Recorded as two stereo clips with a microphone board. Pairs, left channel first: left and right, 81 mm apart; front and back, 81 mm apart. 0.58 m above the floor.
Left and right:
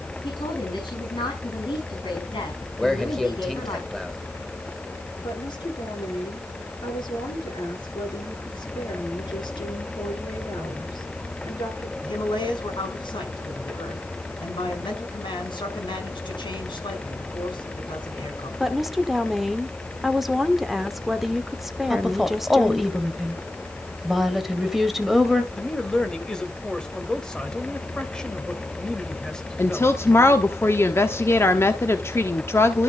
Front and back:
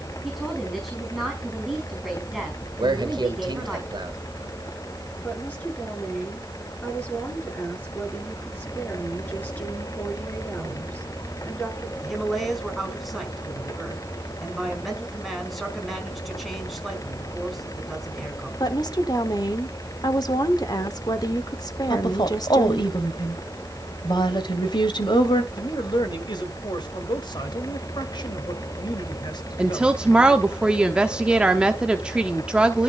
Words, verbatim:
He told me that she was not in the least afraid of death. Where had he obtained that cloud? But Mister Donnelly, I was wanting to ask whether you could spare me just in forty-eight hours. Conductor, the Himalayas were out of sight over the earth, and by a mental command, Sarka managed to change slightly the course of the Pacific Air Company. But Mister Dalmain, I was wanting to ask whether you could spare me just all evil of him. Violet had refused him over. Mere learning is, of course, on both sides only a fraction of what the community has. Until tomorrow, before you investigate our method of treating drug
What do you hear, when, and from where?
0.2 s a woman speaking: 90° left, 5 m
2.8 s a man speaking: 175° left, 2.5 m
5.2 s a woman speaking: 65° left, 9.5 m
12.0 s a man speaking: 90° left, 5 m
18.6 s a woman speaking: 5° right, 1.6 m
21.9 s a woman speaking: 5° right, 2.5 m
25.5 s a man speaking: 10° left, 2 m
29.6 s a woman speaking: 110° left, 1.2 m